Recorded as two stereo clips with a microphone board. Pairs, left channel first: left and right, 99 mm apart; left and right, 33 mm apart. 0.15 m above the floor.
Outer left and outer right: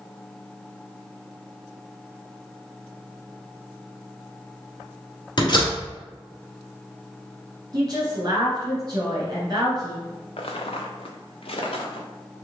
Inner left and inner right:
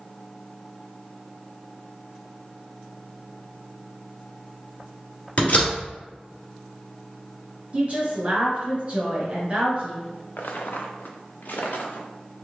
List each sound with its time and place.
5.4 s a door slam: 50° left (ahead or behind), 1.7 m
7.7 s a woman speaking: 40° right (ahead or behind), 1.8 m
10.4 s footsteps: 75° left (ahead or behind), 0.7 m